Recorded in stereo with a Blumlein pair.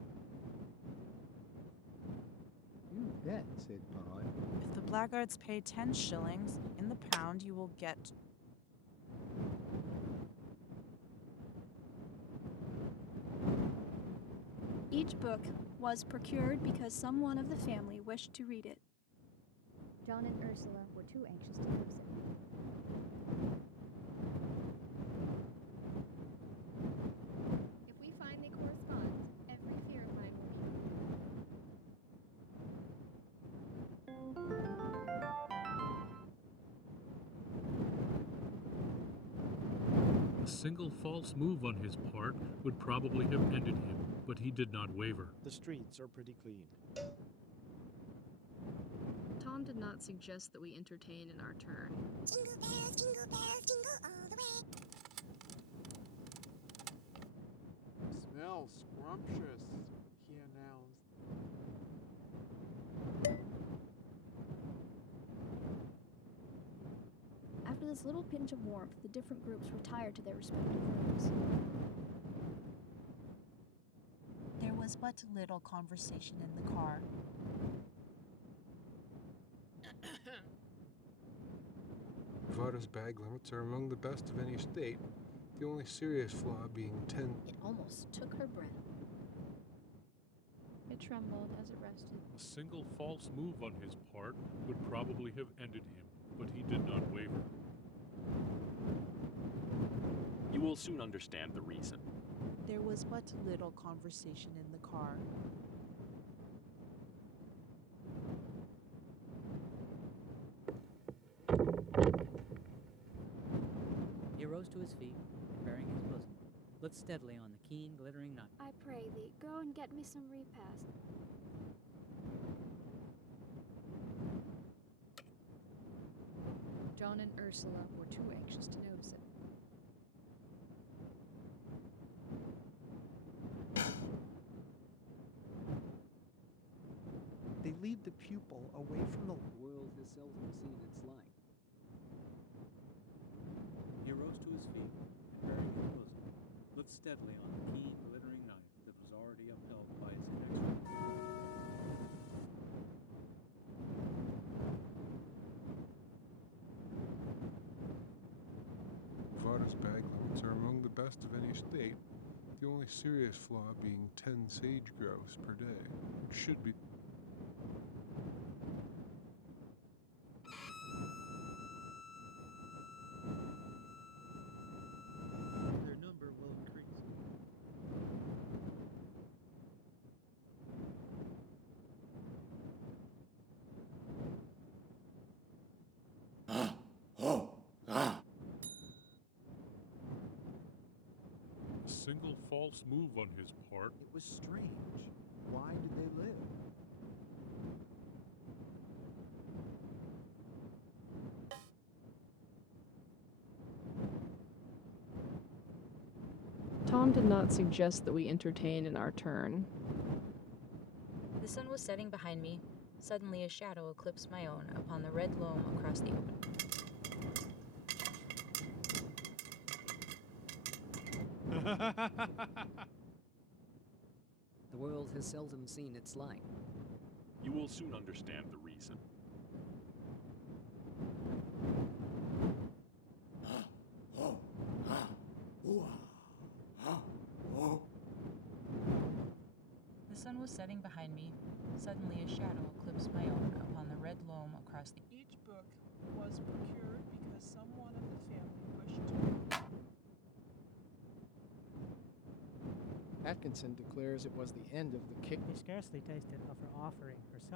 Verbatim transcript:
You bet, said Pod. If the blackguards pay ten shillings in the pound, you will get... Each book was procured because someone of the family wished to read it. John and Ursula were too anxious to lose it. If we find they correspond, every fear of mine will be gone. A single false move on his part would probably have ended him, but he did not waver. The streets are pretty clean. Tom did not suggest that we entertain in our turn. Jingle bells, jingle bells, jingle all the way. Smells scrumptious, he announced. After this little pinch of warmth, the different groups retired to their respective rooms. There was but little conversation in the car. Nevada's bag limits are among the best of any state, the only serious flaw being ten... It almost took her breath. It trembled as it rested. A single false move on his part would probably have ended him, but he did not waver. You will soon understand the reason. There was but little conversation in the car. He rose to his feet, baring his bosom, looked steadily on the keen, glittering nut. I pray thee, go and get me some repast. John and Ursula were too anxious to notice it. They lead the pupil away from the world has seldom seen its like. He rose to his feet, and baring his bosom, looked steadily on the keen, glittering knife that was already upheld by his index finger. Nevada's bag limits are among the best of any state, the only serious flaw being ten sage grouse per day, which should be... Single false move on his part. It was strange. Why did they live? Tom did not suggest that we entertain in our turn. The sun was setting behind me. Suddenly a shadow eclipsed my own upon the red loam across the open. The world has seldom seen its like. You will soon understand the reason. The sun was setting behind me. Suddenly a shadow eclipsed my own upon the red loam across the... Each book was procured because someone of the family wished to... Atkinson declares it was the end of the kick. He scarcely tasted of her offering herself.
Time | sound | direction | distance
2.9 | a man speaking | 35° left | ?
4.6 | a woman speaking | 35° left | ?
7.1 | a clap | 30° right | ?
14.9 | a woman speaking | 35° left | ?
20.1 | a woman speaking | 60° right | ?
27.9 | a woman speaking | 65° right | ?
34.1 | a ringtone | 20° right | ?
40.4 | a man speaking | 15° left | ?
45.4 | a man speaking | 20° right | ?
47.0 | a cowbell | straight ahead | ?
49.4 | a woman speaking | 15° left | ?
52.3 | singing | 70° right | ?
54.7 | cutlery clinking | 35° right | ?
58.1 | a woman speaking | 40° left | ?
63.2 | dishes clattering | 65° left | ?
67.7 | a woman speaking | 30° left | ?
74.6 | a woman speaking | 55° left | ?
79.8 | throat clearing | 5° right | ?
82.5 | a man speaking | 15° left | ?
87.5 | a woman speaking | 55° left | ?
90.9 | a woman speaking | 50° right | ?
92.3 | a man speaking | 5° left | ?
100.5 | a man speaking | 15° left | ?
102.7 | a woman speaking | 50° right | ?
110.7 | a thud | 20° right | ?
114.4 | a man speaking | 15° right | ?
118.6 | a woman speaking | 15° right | ?
125.2 | hammering | 15° left | ?
127.0 | a woman speaking | 65° right | ?
133.8 | a snare drum | 65° left | ?
137.6 | a man speaking | 15° left | ?
139.5 | a man speaking | 10° left | ?
144.0 | a man speaking | 65° left | ?
150.8 | a bell | 45° left | ?
159.4 | a man speaking | 65° left | ?
170.4 | a violin | 15° left | ?
175.8 | a man speaking | 65° right | ?
186.5 | a shout | 15° right | ?
188.6 | a buzzer | 65° right | ?
191.8 | a man speaking | 65° left | ?
194.0 | a man speaking | 65° left | ?
201.5 | a snare drum | 45° right | ?
206.9 | a woman speaking | 25° left | ?
211.4 | a woman speaking | 30° left | ?
216.4 | a pop | 45° right | ?
221.4 | laughter | straight ahead | ?
224.7 | a man speaking | straight ahead | ?
227.4 | a man speaking | 20° right | ?
233.4 | a shout | 65° left | ?
240.1 | a woman speaking | 25° right | ?
245.1 | a woman speaking | 35° right | ?
249.5 | a clap | straight ahead | ?
253.2 | a man speaking | 40° left | ?
255.5 | a man speaking | 35° left | ?